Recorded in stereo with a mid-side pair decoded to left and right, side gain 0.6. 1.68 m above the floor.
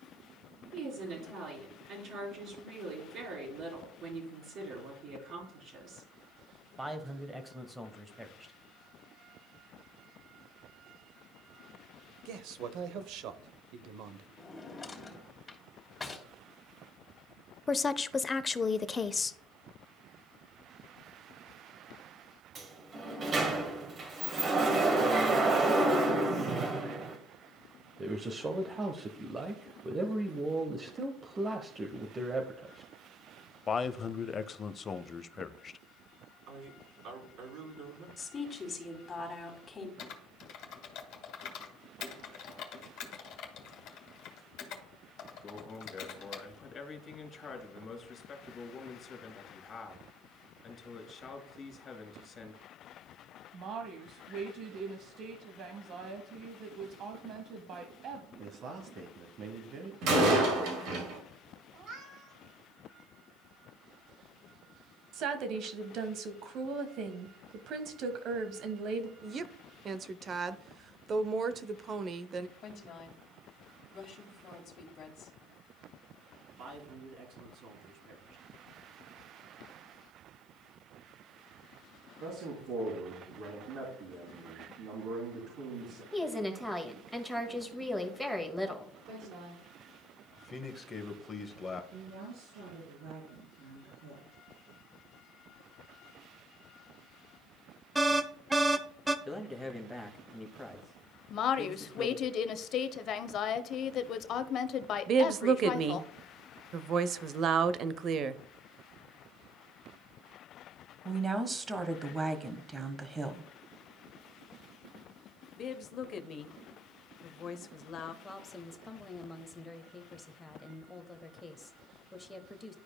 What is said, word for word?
He is an Italian and charges really very little when you consider what he accomplishes. five hundred excellent soldiers perished. Guess what I have shot, he demanded. For such was actually the case. There is a solid house, if you like, but every wall is still plastered with their advertising. five hundred excellent soldiers perished. I, I, I really don't know. Speeches he had thought out came... Go home, therefore, and put everything in charge of the most respectable woman servant that you have, until it shall please heaven to send... Marius waited in a state of anxiety that was augmented by every... This last statement made it very clear. Sad that he should have done so cruel a thing. The prince took herbs and laid... Yep, answered Tad, though more to the pony than... Twenty-nine. Russian foreign sweetbreads. Five hundred excellent soldiers perished. Pressing forward, Rank met the enemy, numbering between... He is an Italian and charges really very little. Twenty-nine. Phoenix gave a pleased laugh. We now started wagging from the head. Delighted to have him back. Any price? Marius waited in a state of anxiety that was augmented by Bibbs, every look trifle. At me. Her voice was loud and clear. We now started the wagon down the hill. Bibbs, look at me. Her voice was loud. Robson was fumbling among some dirty papers he had in an old leather case, which he had produced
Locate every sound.
0.7 s a woman speaking: 60° right, 3 m
6.8 s a man speaking: 10° right, 1.1 m
12.2 s a man speaking: 70° right, 0.9 m
14.4 s a drawer: 20° left, 2.5 m
17.7 s a woman speaking: 25° left, 0.6 m
22.6 s a sliding door: 40° right, 1.5 m
28.0 s a man speaking: 25° right, 0.9 m
33.7 s a man speaking: 35° left, 0.6 m
36.5 s a man speaking: 65° right, 3.5 m
38.2 s a woman speaking: 25° left, 2.5 m
40.0 s typing on a keyboard: 65° left, 1.8 m
45.4 s a man speaking: 40° left, 2.5 m
53.5 s a woman speaking: 55° right, 1.0 m
58.4 s a man speaking: 50° right, 1.0 m
60.0 s a door slam: 65° right, 4 m
61.7 s a cat meowing: 65° right, 2.5 m
65.1 s a woman speaking: 60° right, 1.3 m
69.2 s a woman speaking: 40° right, 0.7 m
72.6 s a woman speaking: 50° left, 1.7 m
76.6 s a man speaking: 60° right, 3 m
82.2 s a man speaking: 65° right, 3 m
86.1 s a woman speaking: straight ahead, 1.7 m
89.0 s a woman speaking: 70° right, 4 m
90.4 s a man speaking: 25° left, 1.4 m
91.9 s a woman speaking: 70° right, 4.5 m
98.0 s an alarm: 15° right, 0.7 m
99.2 s a man speaking: straight ahead, 1.8 m
101.3 s a woman speaking: 55° left, 0.8 m
105.1 s a woman speaking: 50° right, 0.6 m
111.0 s a woman speaking: 20° right, 1.2 m
115.6 s a woman speaking: 45° left, 0.8 m
118.2 s a woman speaking: 15° left, 1.1 m